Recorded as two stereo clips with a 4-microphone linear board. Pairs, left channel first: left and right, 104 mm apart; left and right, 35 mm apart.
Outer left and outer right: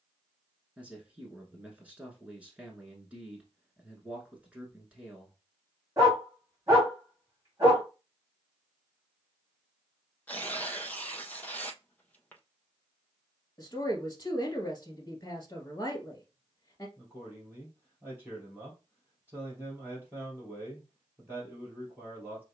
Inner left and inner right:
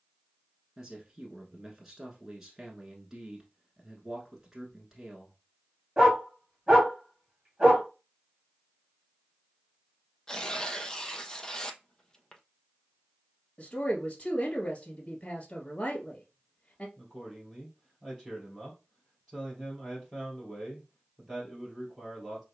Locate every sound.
0.8 s a man speaking: 10° right (ahead or behind), 1.1 m
6.0 s a dog barking: 25° right (ahead or behind), 2.5 m
10.3 s tearing paper: 15° left (ahead or behind), 0.5 m
13.6 s a woman speaking: 30° left (ahead or behind), 1.5 m
17.0 s a man speaking: 15° right (ahead or behind), 3 m